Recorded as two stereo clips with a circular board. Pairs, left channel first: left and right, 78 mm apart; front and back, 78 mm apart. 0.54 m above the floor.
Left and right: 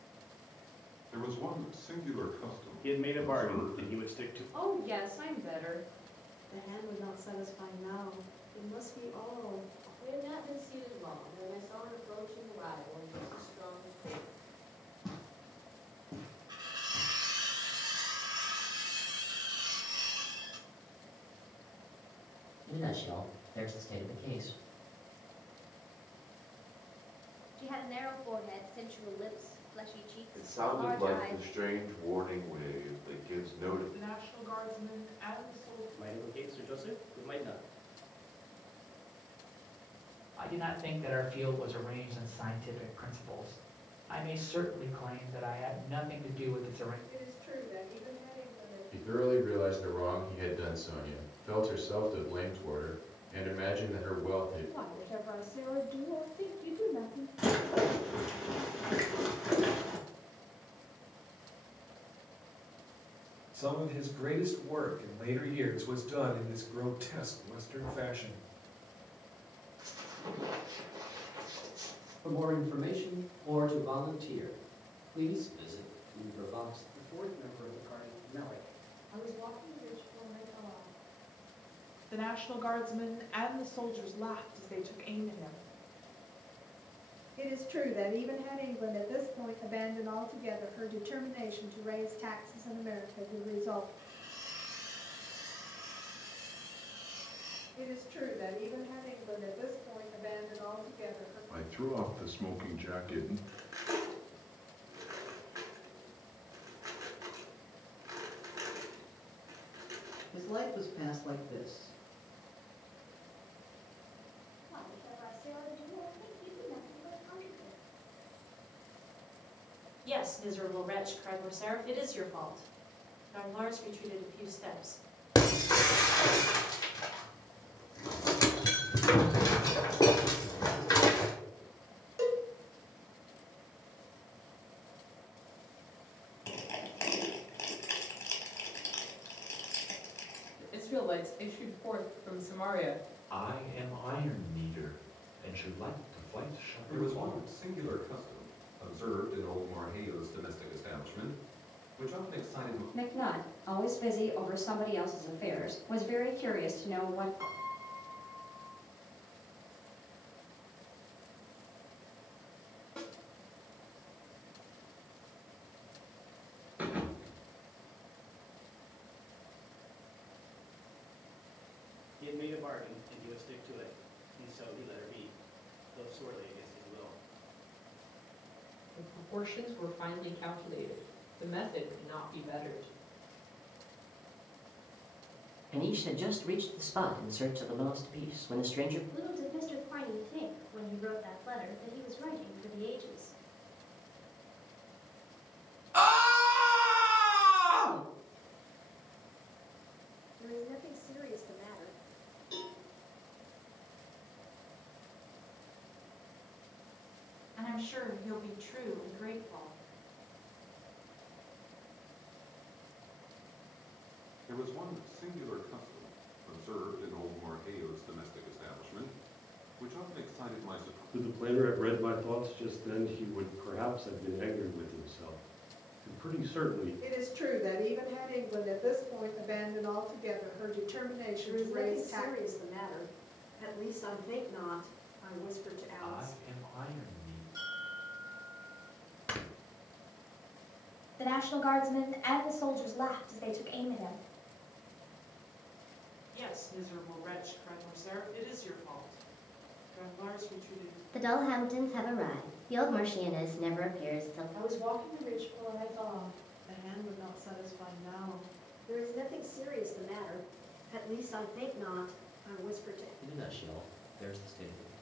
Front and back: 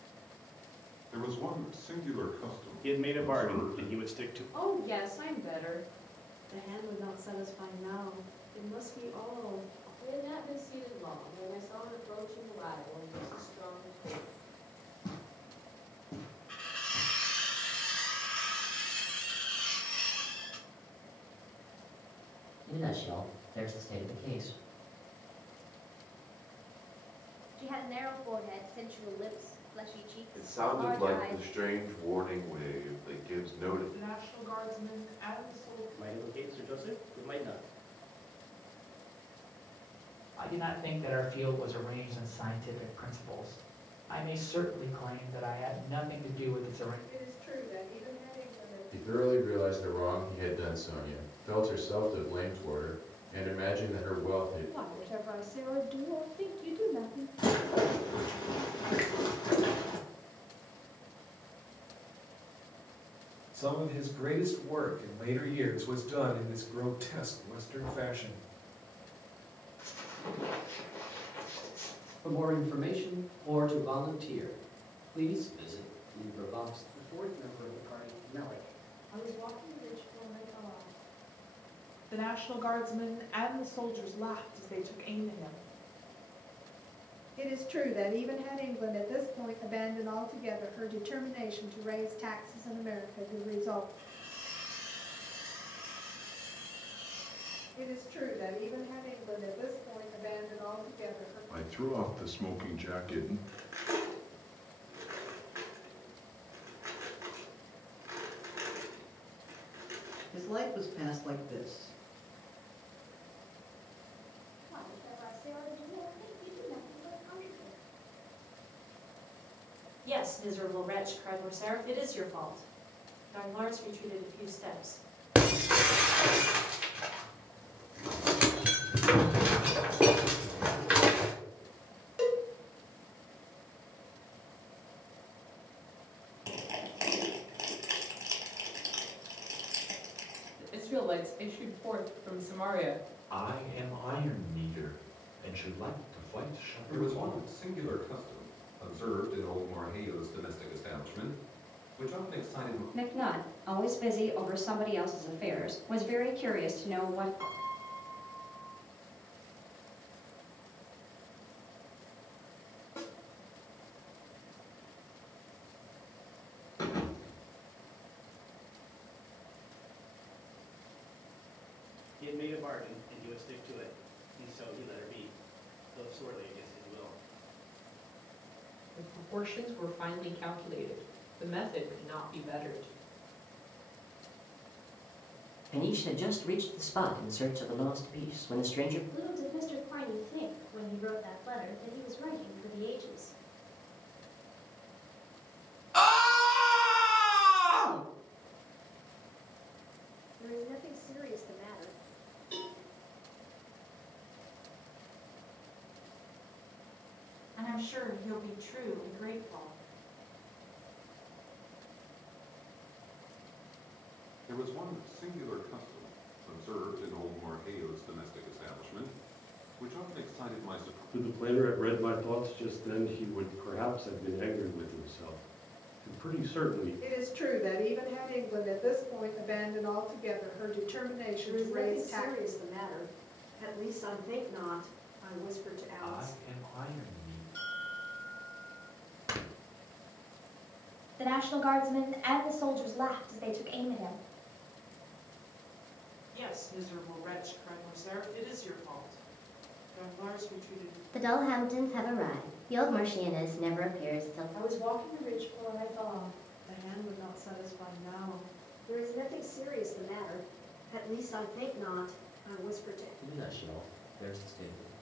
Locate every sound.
1.1 s a man speaking: 125° right, 1.4 m; by 3.8 s 95° left, 1.6 m
2.8 s a man speaking: 85° left, 0.6 m
4.5 s a woman speaking: 30° right, 1.1 m
6.5 s a woman speaking: 110° left, 0.8 m
10.0 s a woman speaking: 35° right, 1.6 m
13.1 s footsteps: 45° left, 2 m; by 17.1 s 65° right, 1.9 m
16.5 s cutlery clinking: 75° right, 0.6 m
22.7 s a man speaking: 40° left, 2 m
27.6 s a woman speaking: 140° left, 0.7 m
30.4 s a man speaking: 110° right, 1.5 m
33.9 s a woman speaking: 25° left, 1.3 m
35.9 s a man speaking: straight behind, 0.7 m
40.4 s a man speaking: 20° right, 1.5 m
47.1 s a woman speaking: 75° right, 2 m
48.9 s a man speaking: straight ahead, 1.9 m
54.7 s a woman speaking: 85° left, 0.8 m
57.4 s a rattle: 5° right, 1.3 m
59.0 s a finger snap: 110° right, 0.9 m
63.5 s a man speaking: 140° right, 1.5 m
67.8 s knocking: 80° left, 1.9 m
69.8 s a squeak: 60° right, 0.8 m
72.2 s a man speaking: 100° right, 1.7 m
77.0 s a man speaking: 50° left, 1.1 m
79.1 s a woman speaking: 75° right, 1.9 m
82.1 s a woman speaking: 30° left, 0.7 m
87.4 s a woman speaking: 120° right, 0.7 m
94.0 s cutlery clinking: 130° right, 1.3 m
97.8 s a woman speaking: 45° right, 1.7 m
101.5 s a man speaking: 105° right, 0.6 m
103.5 s cutlery clinking: 130° right, 0.5 m
110.3 s a man speaking: 95° left, 1.5 m
114.7 s a woman speaking: 40° left, 1.4 m
120.0 s a woman speaking: 165° right, 1.2 m
125.3 s breaking glass: 110° left, 0.7 m
132.2 s a cowbell: 110° right, 0.7 m
136.5 s crushing: 135° left, 0.7 m
140.6 s a woman speaking: 130° left, 0.9 m
143.3 s a man speaking: 30° left, 2 m
146.9 s a man speaking: 60° right, 2 m
152.9 s a woman speaking: 100° left, 1.2 m
157.4 s a piano: 135° right, 0.8 m
163.0 s a snare drum: 20° left, 0.6 m
166.8 s a thud: 25° right, 0.8 m
172.2 s a man speaking: 105° right, 1.1 m
178.9 s a woman speaking: 70° left, 2.0 m
185.7 s a man speaking: 40° right, 0.8 m
189.1 s a woman speaking: 20° left, 1.2 m
195.9 s a scream: 80° right, 0.9 m
200.4 s a woman speaking: 60° left, 0.7 m
202.5 s a cowbell: 70° left, 1.4 m
207.6 s a woman speaking: 10° left, 1.6 m
214.5 s a man speaking: 130° right, 0.9 m
221.1 s a man speaking: 40° right, 0.8 m
227.0 s a woman speaking: 65° right, 1.1 m
231.4 s a woman speaking: 130° left, 0.8 m
236.0 s a man speaking: 20° right, 1.1 m
237.5 s a bell: 60° right, 1.8 m
239.3 s snoring: 155° left, 0.6 m
241.2 s a woman speaking: 130° left, 0.9 m
246.3 s a woman speaking: 40° left, 1.3 m
251.1 s a woman speaking: 40° left, 0.7 m
254.5 s a woman speaking: 60° right, 2.0 m
256.7 s a woman speaking: 35° right, 1.1 m
258.9 s a woman speaking: 25° right, 1.1 m
263.2 s a man speaking: 10° left, 0.9 m